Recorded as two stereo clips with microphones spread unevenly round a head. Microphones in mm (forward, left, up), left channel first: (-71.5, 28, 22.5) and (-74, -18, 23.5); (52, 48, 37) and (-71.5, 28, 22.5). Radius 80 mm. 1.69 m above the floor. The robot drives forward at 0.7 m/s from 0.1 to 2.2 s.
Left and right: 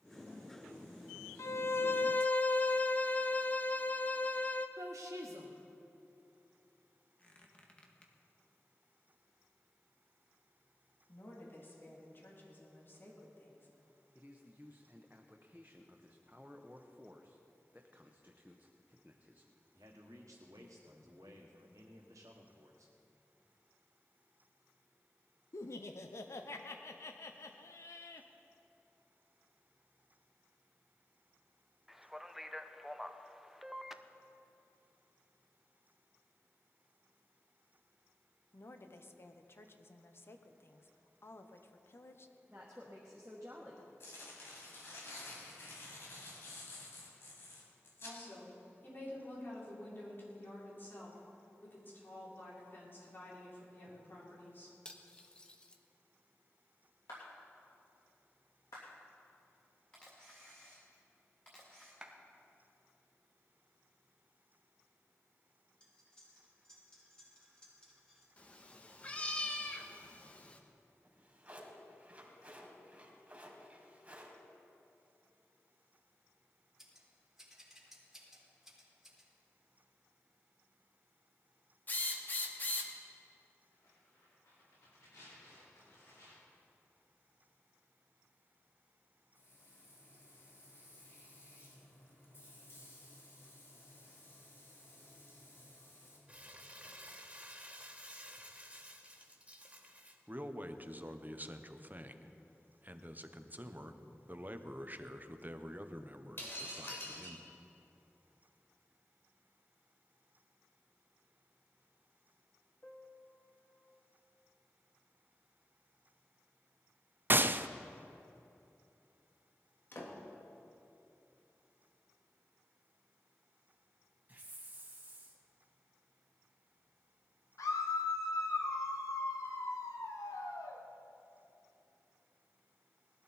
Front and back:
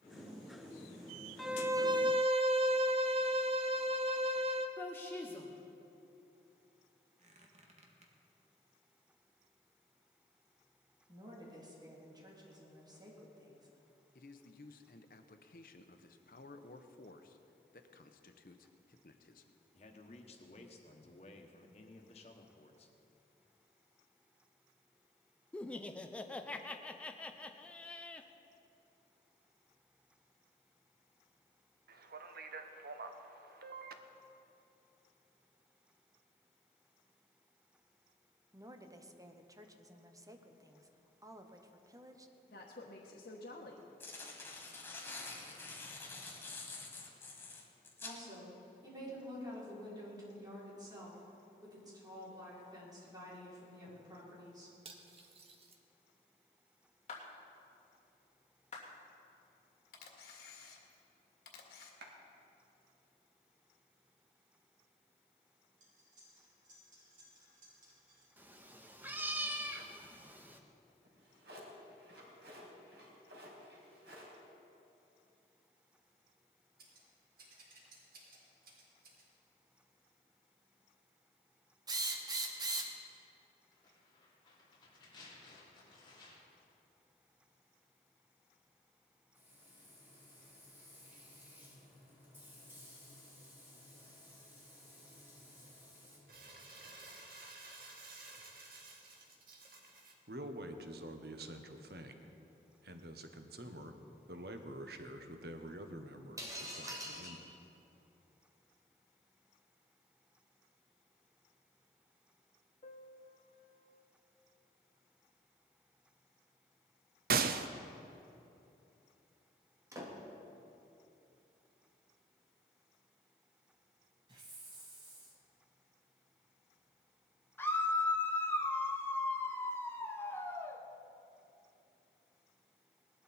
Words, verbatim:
Nor do they spare the churches and their sacred things. It is the use and application of this power or force that constitutes hypnotism. He had to reach the wastelands away from any of the shuttle ports. Squadron leader, form up. Nor did they spare the churches and their sacred things, all of which were pillaged. That's what makes it so jolly. Also, he made him look out of the window into the yard itself, with its tall black fence dividing it from the other properties. Real wages are the essential thing, and as a consumer, the laborer shares with every other member of society.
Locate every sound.
1.4 s a violin: 95° left, 0.5 m; by 4.7 s 140° left, 0.8 m
4.8 s a woman speaking: 65° right, 1.3 m
7.2 s a squeak: 150° left, 1.7 m
11.1 s a woman speaking: 130° left, 3 m
14.2 s a man speaking: 20° right, 0.8 m
19.7 s a man speaking: 45° right, 1.1 m
25.5 s laughter: 85° left, 0.6 m
31.9 s a man speaking: straight behind, 1.1 m
38.5 s a woman speaking: 125° left, 1.2 m
42.5 s a woman speaking: 15° right, 1.2 m
44.0 s tearing paper: 70° left, 2 m
48.0 s a woman speaking: 130° left, 6 m
54.9 s cutlery clinking: 150° left, 1.2 m
57.1 s a clap: 45° left, 3 m
59.9 s a camera shutter: 5° left, 1.8 m
62.0 s a clap: 165° right, 1.9 m
65.8 s cutlery clinking: 160° left, 5.5 m
68.4 s a cat meowing: 115° left, 0.9 m
71.0 s a drawer: 155° right, 3.5 m
76.8 s scissors: 175° right, 4.5 m
81.9 s a drill: 130° left, 1.6 m
83.7 s tearing paper: 65° left, 5.5 m
89.3 s frying: 115° left, 5 m
96.3 s crumpling: 150° right, 1.5 m
100.3 s a man speaking: 145° right, 1.0 m
106.4 s breaking glass: 120° left, 3 m
112.8 s a piano: 15° left, 0.6 m
117.3 s a gunshot: 145° right, 0.6 m
119.9 s a door slam: 120° left, 2 m
124.3 s a hiss: 115° right, 1.9 m
127.6 s a scream: 85° left, 1.5 m